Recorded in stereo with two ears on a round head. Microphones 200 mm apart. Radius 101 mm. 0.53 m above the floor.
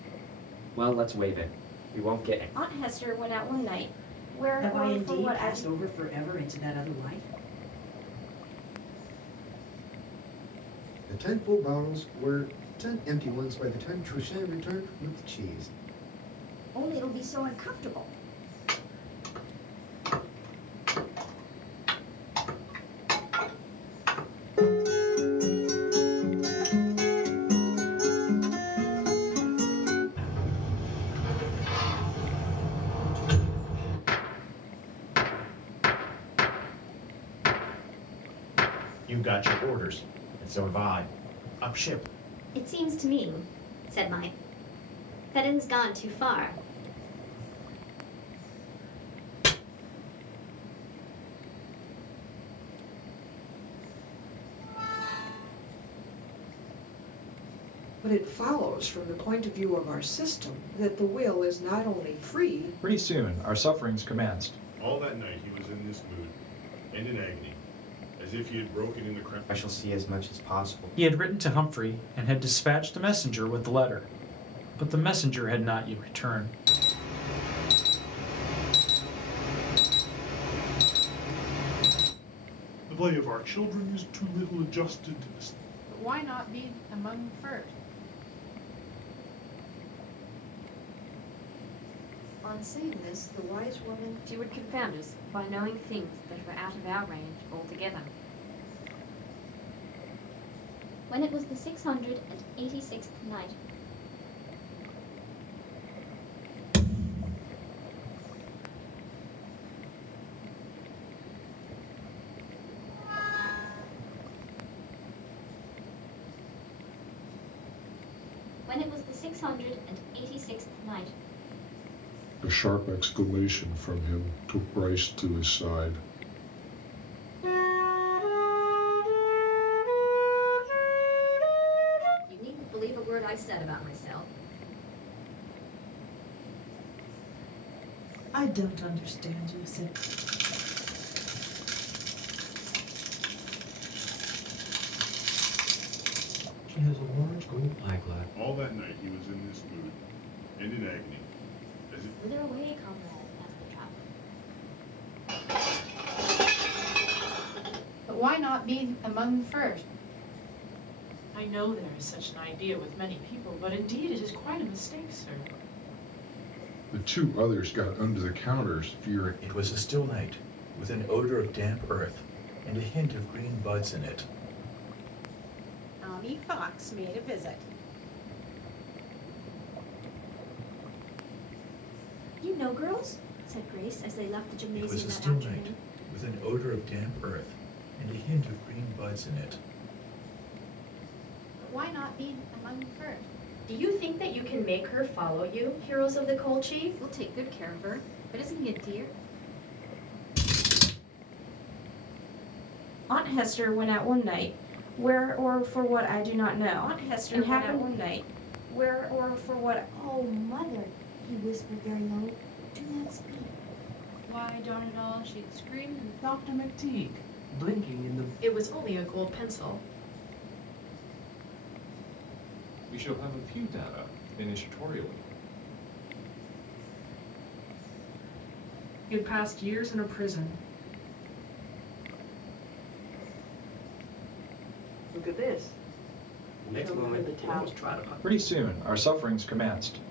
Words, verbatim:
Well, let's waive it. We won't get it. Aunt Hester went out one night. Where Have I indeed passed I... over forever into that other life? The ten full bottles were ten empty ones by the time Truchen returned with the cheese. Only it'll be so uncomfortable. You got your orders, and so have I. Up ship. It seems to me, said Mike, Fedon's gone too far. But it follows from the point of view of our system that the will is not only free... Pretty soon, our sufferings commenced. All that night he was in this mood, and in agony, as if he had broken in the crap. I shall see as much as possible. He had written to Humphrey, and had dispatched a messenger with the letter. But the messenger had not yet returned. The play of our children is too little adjusted to this. But why not be among the first? On saying this, the wise woman... She would confound us by knowing things that were out of our range altogether. When it was the six hundred eighty-sixth night, When it was the six hundred eighty-sixth night, a sharp exclamation from him took Bryce to his side. You needn't believe a word I said about myself. I don't understand you, Sid. She has a large gold eyeglass. All that night he was in this mood, and in agony. As it... Whither away, comrade? Asked the traveler. But why not be among the first? I know there is such an idea with many people, but indeed it is quite a mistake, sir. The two others got under the counters, fearing... It was a still night, with an odor of damp earth, and a hint of green buds in it. Tommy Fox made a visit. You know, girls, said Grace as they left the gymnasium that afternoon. It was a still night, with an odor of damp earth, and a hint of green buds in it. But why not be among the first? Do you think that you can make her follow you, heroes of the Coal Chief? We'll take good care of her. But isn't he a dear? Aunt Hester went out one night, where or for what I do not know. Aunt Hester and went out one night, where or for what... Oh, Mother, he whispered very low. Do not speak. Why, darn it all, she'd screamed and... Doctor McTeague, blinking in the... It was only a gold pencil. We shall have a few data, initiatorially. He had passed years in a prison. Look at this. Next moment, the towels trot upon. Pretty soon, our sufferings commenced.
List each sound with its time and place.
0.8 s a man speaking: 20° right (ahead or behind), 0.6 m; by 2.5 s 15° right (ahead or behind), 1.2 m
2.5 s a woman speaking: 15° left (ahead or behind), 0.9 m
4.6 s a man speaking: 40° left (ahead or behind), 1.3 m
11.1 s a man speaking: 40° left (ahead or behind), 1.6 m
16.8 s a woman speaking: 15° right (ahead or behind), 0.7 m
18.7 s chopping: 50° left (ahead or behind), 1.8 m
24.6 s a guitar: 5° right (ahead or behind), 1.4 m
30.1 s a sliding door: 40° left (ahead or behind), 2.0 m
34.1 s a gunshot: 40° left (ahead or behind), 0.6 m
39.1 s a man speaking: 30° left (ahead or behind), 1.4 m
42.5 s a woman speaking: 35° left (ahead or behind), 1.1 m
49.4 s chopping: 30° left (ahead or behind), 1.3 m
54.6 s a squeak: 5° right (ahead or behind), 1.4 m
58.0 s a woman speaking: 40° left (ahead or behind), 1.4 m
62.8 s a man speaking: 15° right (ahead or behind), 0.7 m
64.8 s a man speaking: 30° right (ahead or behind), 1.2 m
69.5 s a man speaking: 30° left (ahead or behind), 1.7 m
71.0 s a man speaking: centre (ahead or behind), 0.7 m
76.7 s an alarm: 45° left (ahead or behind), 0.8 m
82.9 s a man speaking: 55° left (ahead or behind), 1.2 m
85.9 s a woman speaking: 10° left (ahead or behind), 0.8 m
92.4 s a woman speaking: 55° left (ahead or behind), 1.6 m
94.3 s a woman speaking: 10° right (ahead or behind), 0.7 m
101.1 s a woman speaking: 20° left (ahead or behind), 0.7 m
106.7 s a thud: 40° right (ahead or behind), 0.9 m
112.9 s a squeak: 15° right (ahead or behind), 1.1 m
118.7 s a woman speaking: 5° right (ahead or behind), 1.9 m
122.4 s a man speaking: 25° left (ahead or behind), 0.7 m
127.4 s a flute: 35° left (ahead or behind), 1.3 m
132.3 s a woman speaking: 50° left (ahead or behind), 1.9 m
138.3 s a woman speaking: 50° left (ahead or behind), 2 m
139.9 s a crack: 60° right (ahead or behind), 0.9 m
146.7 s a man speaking: 50° left (ahead or behind), 1.9 m
148.3 s a man speaking: 30° left (ahead or behind), 0.7 m
152.2 s a woman speaking: 25° right (ahead or behind), 0.8 m
155.3 s dishes clattering: 5° right (ahead or behind), 1.1 m
158.1 s a woman speaking: 40° left (ahead or behind), 1.7 m
161.3 s a woman speaking: 25° left (ahead or behind), 1.5 m
166.9 s a man speaking: 25° left (ahead or behind), 0.9 m
169.4 s a man speaking: 10° left (ahead or behind), 1.5 m
176.0 s a woman speaking: centre (ahead or behind), 0.7 m
182.4 s a woman speaking: 15° right (ahead or behind), 0.8 m
184.7 s a man speaking: 15° right (ahead or behind), 1.8 m
191.6 s a woman speaking: 10° right (ahead or behind), 1.2 m
193.7 s a woman speaking: 40° left (ahead or behind), 1.9 m
197.0 s a woman speaking: centre (ahead or behind), 1.4 m
200.4 s scissors: 60° left (ahead or behind), 1.1 m
203.1 s a woman speaking: 20° left (ahead or behind), 1.0 m
206.8 s a woman speaking: 45° left (ahead or behind), 0.9 m
209.9 s a woman speaking: 15° right (ahead or behind), 1.3 m
214.3 s a woman speaking: 30° left (ahead or behind), 0.8 m
216.2 s a woman speaking: 20° left (ahead or behind), 1.7 m
218.4 s a woman speaking: 45° left (ahead or behind), 2.0 m
222.9 s a man speaking: 15° right (ahead or behind), 1.3 m
229.1 s a woman speaking: 45° left (ahead or behind), 1.9 m
235.1 s a woman speaking: 10° right (ahead or behind), 1.2 m
236.6 s a man speaking: 50° left (ahead or behind), 1.1 m
238.2 s a man speaking: 20° right (ahead or behind), 0.9 m